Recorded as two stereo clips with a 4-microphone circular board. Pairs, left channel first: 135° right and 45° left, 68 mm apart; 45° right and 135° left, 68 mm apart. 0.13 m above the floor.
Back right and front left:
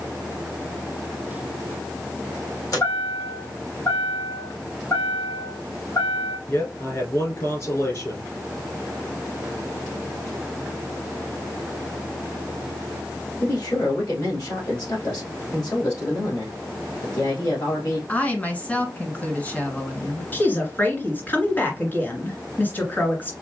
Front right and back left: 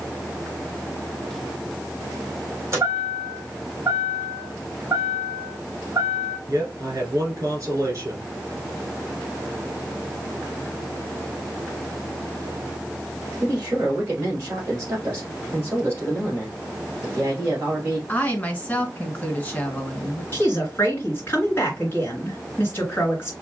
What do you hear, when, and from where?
2.7 s a chime: 170° right, 2.5 m
6.5 s a man speaking: straight behind, 3.5 m
13.4 s a man speaking: 160° right, 3 m
18.1 s a woman speaking: 85° right, 1.3 m
20.3 s a woman speaking: 85° right, 2 m